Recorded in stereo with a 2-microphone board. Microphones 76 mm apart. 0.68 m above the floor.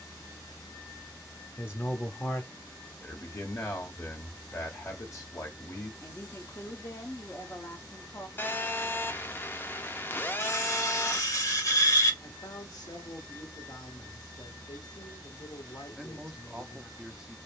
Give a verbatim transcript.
His noble heart. Better begin now, then, bad habits like weed. And we conclude then your everlasting coffee. I found several beautiful diamonds, but they seemed a little light. And most awful fierce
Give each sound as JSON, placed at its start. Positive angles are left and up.
{"t": 1.6, "sound": "a man speaking", "side_deg": 30, "distance_m": 0.7}
{"t": 3.0, "sound": "a man speaking", "side_deg": 40, "distance_m": 1.5}
{"t": 6.0, "sound": "a woman speaking", "side_deg": 35, "distance_m": 1.1}
{"t": 8.4, "sound": "a phone buzzing", "side_deg": 25, "distance_m": 0.6}
{"t": 10.4, "sound": "cutlery clinking", "side_deg": 45, "distance_m": 1.6}
{"t": 12.2, "sound": "a woman speaking", "side_deg": 60, "distance_m": 1.5}
{"t": 15.9, "sound": "a man speaking", "side_deg": -5, "distance_m": 0.7}